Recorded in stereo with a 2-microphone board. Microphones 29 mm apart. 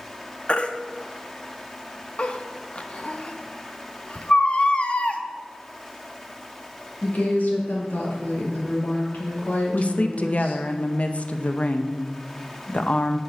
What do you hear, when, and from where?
0.5 s a baby crying: 45° left (ahead or behind), 0.5 m
7.0 s a woman speaking: 75° left (ahead or behind), 2 m
9.7 s a woman speaking: 45° left (ahead or behind), 0.6 m